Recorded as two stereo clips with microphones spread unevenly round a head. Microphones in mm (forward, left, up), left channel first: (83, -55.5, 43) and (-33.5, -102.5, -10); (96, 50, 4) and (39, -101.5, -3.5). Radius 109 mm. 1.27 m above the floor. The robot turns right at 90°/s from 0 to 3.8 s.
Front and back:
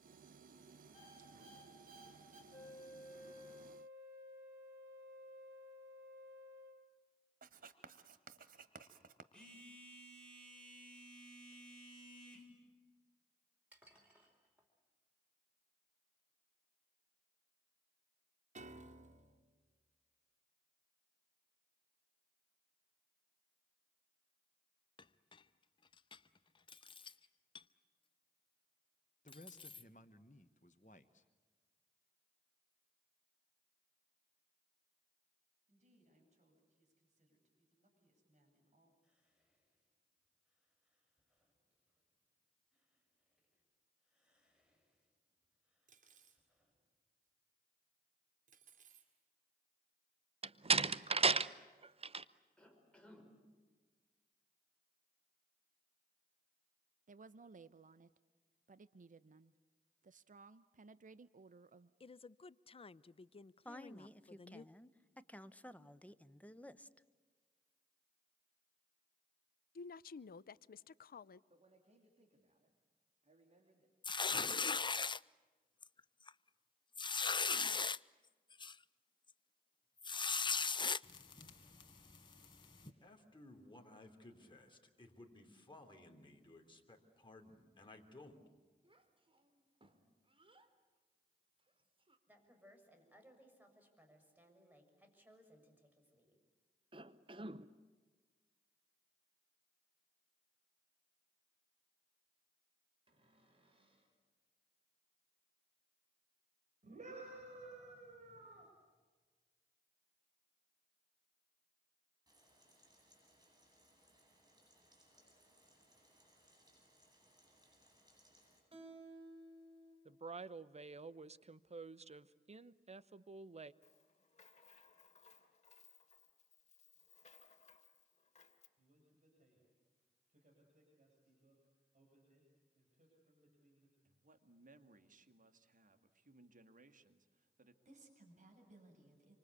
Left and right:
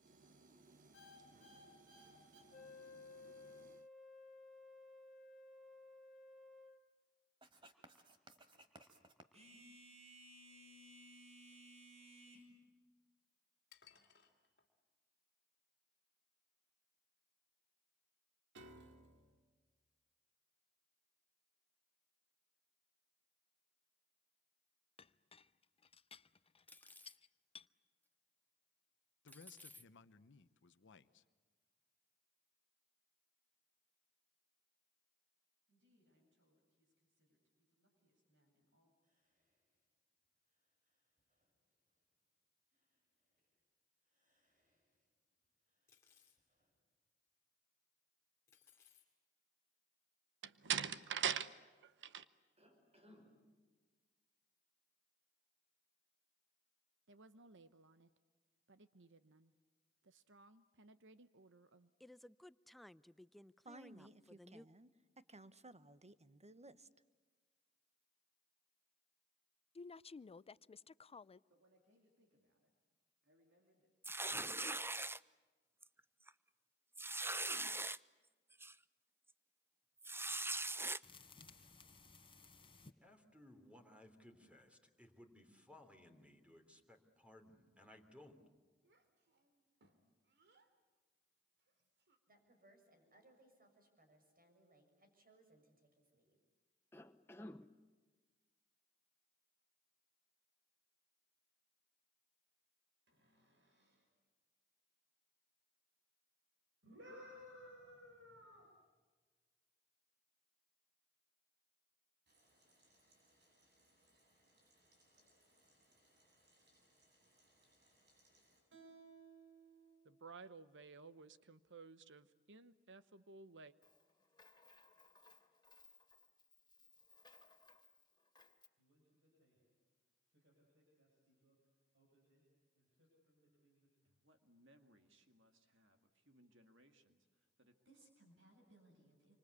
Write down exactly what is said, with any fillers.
The rest of him underneath was white. Indeed, I am told that he is considered to be the luckiest man in all. There was no label on it, but it needed none. The strong, penetrating odor of... It is a good time to begin clearing up if you can new... account Feraldi in the list. Do not you know that's Mister Collins? But when I came to think about it, I remembered that... After what I've confessed, it would be folly in me to expect pardon, and I don't. That perverse and utterly selfish brother, Stanley Lake, had chosen to take his leave. The bridal veil was composed of ineffable lace. He went to the table, took up a thick dusty book, opened it, and took from between the... What memories she must have of human generations that it... This compatibility of his...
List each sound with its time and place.
0.9 s an alarm clock: 90° left, 6 m; by 2.4 s 140° right, 6 m
2.5 s a flute: 40° left, 1.8 m; by 6.9 s 155° left, 1.8 m
7.4 s writing: 165° right, 1.3 m
9.3 s a phone buzzing: 60° right, 6.5 m
13.7 s dishes clattering: 115° left, 2.5 m
18.6 s a piano: 125° right, 1.8 m
25.0 s a clink: 25° left, 0.6 m
26.7 s cutlery clinking: 10° right, 1.2 m
29.2 s a man speaking: 80° left, 1.0 m
35.7 s a woman speaking: 130° right, 9.5 m
39.0 s whispering: 75° right, 8.5 m
45.9 s cutlery clinking: 145° left, 2 m
50.4 s a door slam: 115° right, 0.8 m
52.6 s a cough: 60° right, 5 m
57.1 s a woman speaking: 130° right, 0.7 m
62.0 s a woman speaking: 20° right, 0.6 m
63.6 s a woman speaking: 60° right, 1.1 m
69.8 s a woman speaking: 10° left, 0.6 m
71.5 s a man speaking: 125° right, 3 m
74.0 s tearing paper: 45° right, 0.5 m
81.0 s a thud: 20° left, 1.8 m
83.0 s a man speaking: 30° right, 3.5 m
88.8 s a child speaking: 105° right, 3 m
92.3 s a woman speaking: 80° right, 6.5 m
96.9 s a cough: 150° left, 0.6 m
103.1 s a cupboard door: 110° right, 6.5 m
106.8 s a scream: 130° right, 5.5 m
112.3 s frying: 100° right, 9.5 m
118.7 s a guitar: 115° right, 6 m
120.0 s a woman speaking: 120° right, 0.9 m
123.8 s a rattle: 5° left, 2.5 m
128.8 s a man speaking: 130° right, 7.5 m
134.1 s a man speaking: 145° right, 1.9 m
137.8 s a woman speaking: 135° right, 7.5 m